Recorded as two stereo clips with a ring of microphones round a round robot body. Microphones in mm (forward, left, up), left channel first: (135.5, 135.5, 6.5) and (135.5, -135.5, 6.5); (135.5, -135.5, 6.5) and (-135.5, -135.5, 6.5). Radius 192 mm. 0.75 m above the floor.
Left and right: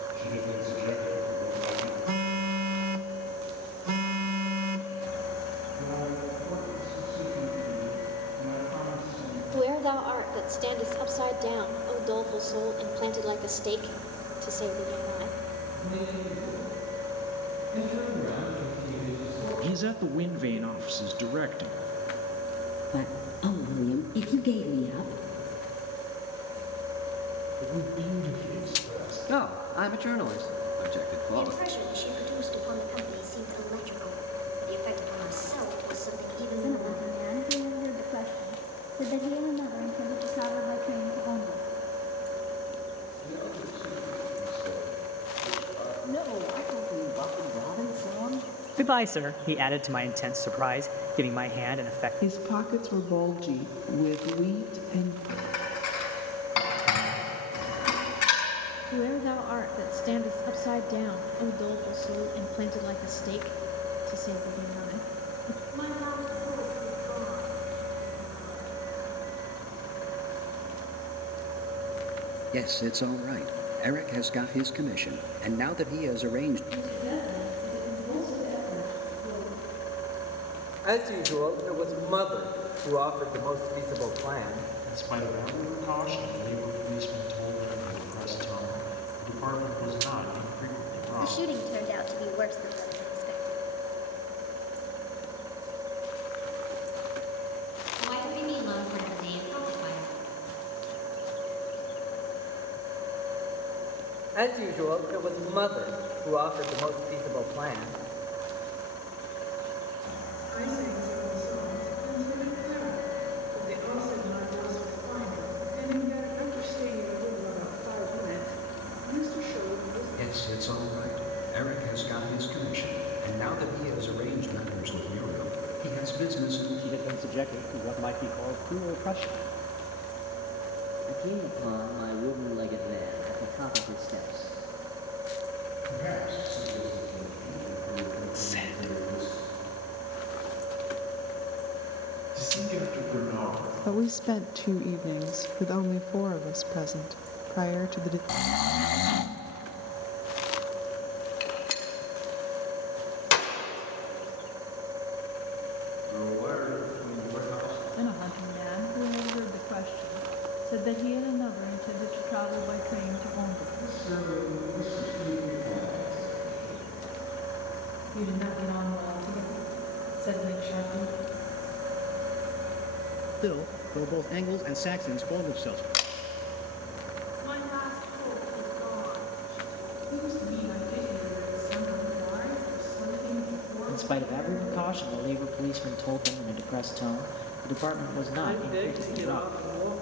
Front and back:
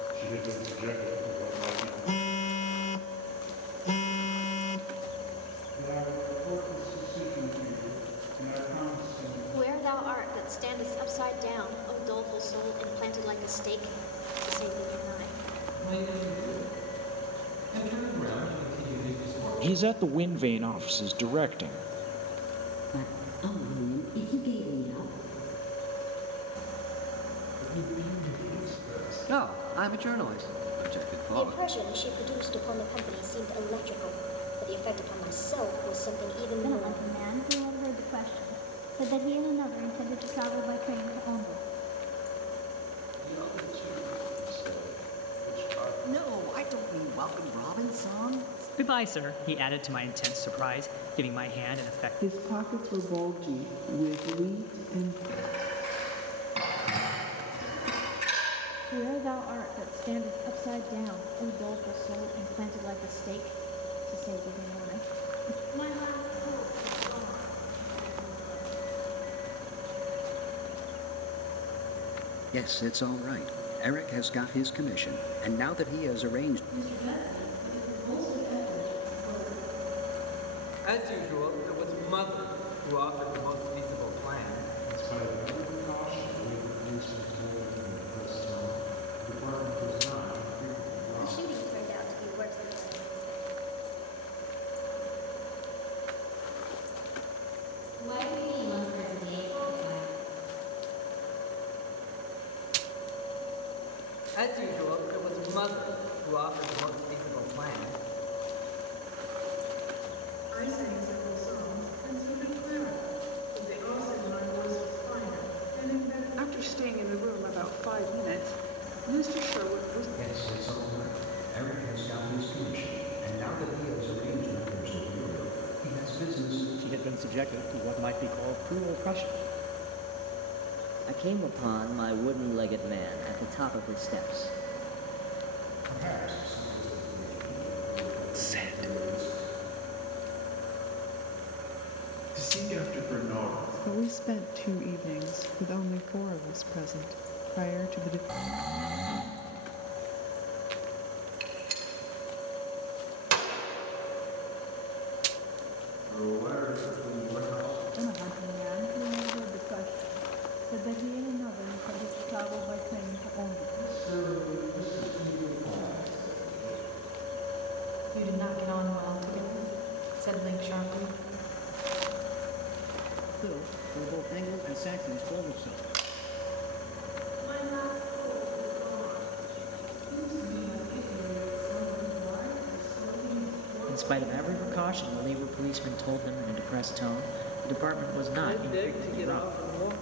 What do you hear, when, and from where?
0.1 s a man speaking: 105° right, 8 m
2.1 s a phone buzzing: 65° right, 1.1 m
5.8 s a man speaking: 125° right, 6 m
9.5 s a woman speaking: 20° right, 2 m
15.8 s a man speaking: 150° right, 5.5 m
19.6 s a man speaking: 115° right, 0.8 m
22.9 s a woman speaking: 50° left, 1.7 m
27.6 s a man speaking: 20° right, 4 m
29.3 s a man speaking: 140° left, 1.0 m
31.3 s a woman speaking: 70° right, 3 m
36.6 s a woman speaking: 155° left, 1.0 m
43.2 s a man speaking: 165° left, 2.5 m
46.0 s a man speaking: 165° left, 1.2 m
48.8 s a man speaking: 10° right, 0.7 m
52.2 s a woman speaking: 110° left, 0.9 m
55.3 s dishes clattering: 105° left, 5.5 m
58.9 s a woman speaking: 100° left, 0.8 m
65.7 s a woman speaking: 60° right, 7.5 m
72.5 s a man speaking: 40° right, 0.8 m
76.7 s a woman speaking: 165° right, 9.5 m
80.8 s a man speaking: 10° right, 3 m
84.8 s a man speaking: 75° left, 5 m
91.2 s a woman speaking: 50° left, 2 m
98.0 s a woman speaking: 100° left, 8 m
104.3 s a man speaking: 10° right, 3 m
110.5 s a woman speaking: 45° right, 10 m
116.4 s a woman speaking: 155° right, 1.9 m
120.2 s a man speaking: 85° left, 3.5 m
126.8 s a man speaking: 160° left, 0.7 m
131.1 s a man speaking: 145° right, 1.0 m
135.9 s a man speaking: 160° left, 3.5 m
138.3 s whispering: 140° left, 0.7 m
142.3 s a man speaking: 100° right, 9 m
143.8 s a woman speaking: 30° left, 0.7 m
148.3 s snoring: 90° left, 0.9 m
151.4 s a gunshot: 130° left, 1.9 m
156.1 s a man speaking: 130° left, 7.5 m
158.0 s a woman speaking: 105° left, 1.0 m
163.8 s a man speaking: 140° left, 5 m
168.1 s a woman speaking: 160° left, 2.5 m
173.4 s a man speaking: 50° left, 0.7 m
175.9 s a camera shutter: 125° left, 1.0 m
177.4 s a woman speaking: 120° left, 4 m
180.1 s a woman speaking: 130° left, 5.5 m
183.9 s a man speaking: 155° left, 1.1 m
188.4 s a woman speaking: 50° right, 3 m